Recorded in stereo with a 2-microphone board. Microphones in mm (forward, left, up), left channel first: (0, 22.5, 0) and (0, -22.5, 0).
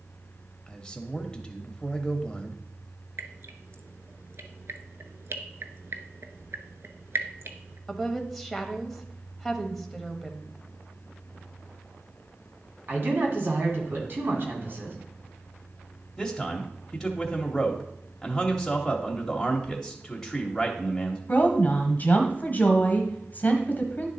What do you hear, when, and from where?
0.7 s a man speaking: 20° left (ahead or behind), 0.9 m
3.2 s dripping: 70° right (ahead or behind), 0.7 m
7.9 s a woman speaking: 5° left (ahead or behind), 1.0 m
12.9 s a man speaking: 50° right (ahead or behind), 2 m
16.2 s a man speaking: 10° left (ahead or behind), 0.9 m
21.3 s a woman speaking: 40° left (ahead or behind), 1.3 m